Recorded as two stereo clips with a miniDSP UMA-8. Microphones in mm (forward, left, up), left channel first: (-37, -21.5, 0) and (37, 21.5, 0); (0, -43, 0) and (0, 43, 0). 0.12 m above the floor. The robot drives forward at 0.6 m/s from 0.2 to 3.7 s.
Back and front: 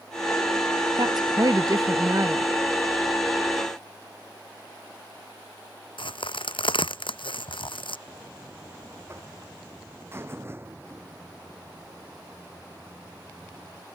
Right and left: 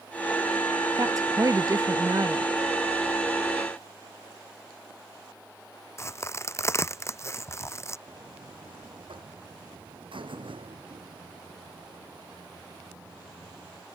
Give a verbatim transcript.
That's quite a different matter.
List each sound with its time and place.
1.0 s a woman speaking: 50° left; by 2.5 s 70° left
6.0 s a crack: 145° right
8.1 s a buzzer: 90° left